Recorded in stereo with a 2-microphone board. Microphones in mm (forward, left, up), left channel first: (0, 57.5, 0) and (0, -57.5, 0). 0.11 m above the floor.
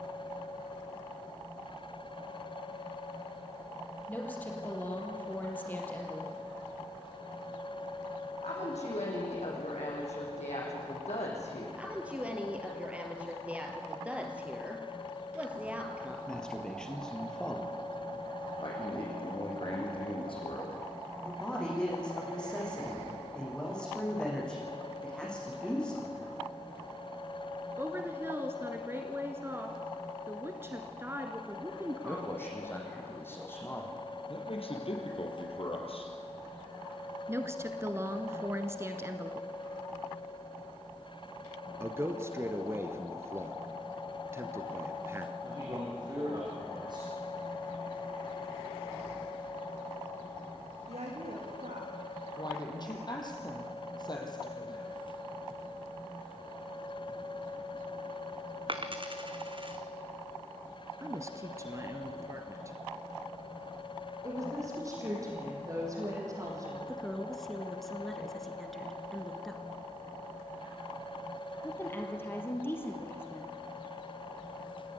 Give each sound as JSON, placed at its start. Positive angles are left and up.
{"t": 4.1, "sound": "a woman speaking", "side_deg": 15, "distance_m": 3.5}
{"t": 8.4, "sound": "a woman speaking", "side_deg": 75, "distance_m": 6.0}
{"t": 11.8, "sound": "a woman speaking", "side_deg": -10, "distance_m": 3.0}
{"t": 16.3, "sound": "a man speaking", "side_deg": 5, "distance_m": 2.5}
{"t": 18.6, "sound": "a man speaking", "side_deg": 50, "distance_m": 5.0}
{"t": 21.2, "sound": "a man speaking", "side_deg": 10, "distance_m": 5.5}
{"t": 27.8, "sound": "a woman speaking", "side_deg": -20, "distance_m": 1.3}
{"t": 32.0, "sound": "a man speaking", "side_deg": 20, "distance_m": 4.0}
{"t": 34.3, "sound": "a man speaking", "side_deg": 55, "distance_m": 3.0}
{"t": 37.3, "sound": "a woman speaking", "side_deg": -20, "distance_m": 1.1}
{"t": 41.8, "sound": "a man speaking", "side_deg": -20, "distance_m": 1.6}
{"t": 45.4, "sound": "a man speaking", "side_deg": -40, "distance_m": 6.5}
{"t": 50.9, "sound": "a woman speaking", "side_deg": -70, "distance_m": 6.0}
{"t": 52.4, "sound": "a woman speaking", "side_deg": 40, "distance_m": 3.5}
{"t": 58.7, "sound": "a dropped coin", "side_deg": -45, "distance_m": 1.1}
{"t": 61.0, "sound": "a woman speaking", "side_deg": -25, "distance_m": 1.7}
{"t": 64.2, "sound": "a woman speaking", "side_deg": -30, "distance_m": 5.5}
{"t": 66.9, "sound": "a woman speaking", "side_deg": 0, "distance_m": 1.5}
{"t": 71.6, "sound": "a woman speaking", "side_deg": 20, "distance_m": 2.5}